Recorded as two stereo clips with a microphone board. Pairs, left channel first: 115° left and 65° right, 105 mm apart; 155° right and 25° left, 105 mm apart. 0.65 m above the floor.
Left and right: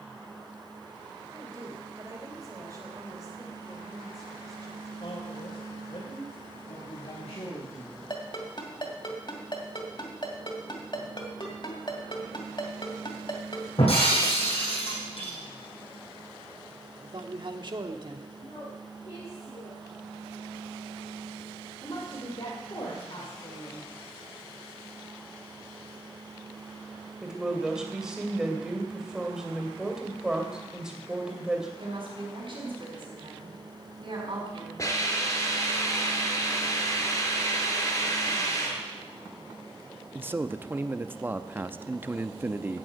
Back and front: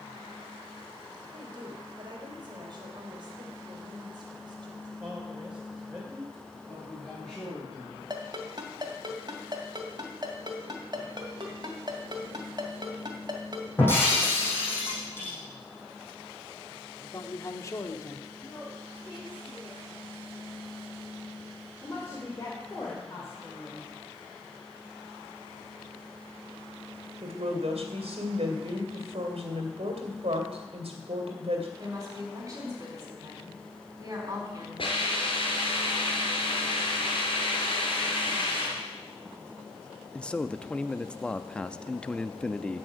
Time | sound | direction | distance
1.3 | a woman speaking | 15° right | 3.5 m
5.0 | a man speaking | 105° left | 3 m
6.5 | a man speaking | 120° left | 7 m
8.1 | a ringtone | 70° left | 2 m
13.8 | breaking glass | 135° left | 6 m
17.0 | a man speaking | 100° right | 1.2 m
18.4 | a woman speaking | 135° left | 5.5 m
21.8 | a woman speaking | 145° left | 3 m
27.2 | a woman speaking | 15° left | 2.5 m
31.8 | a woman speaking | 35° right | 5 m
34.8 | a hiss | 170° left | 4.5 m
40.1 | a man speaking | 95° right | 0.5 m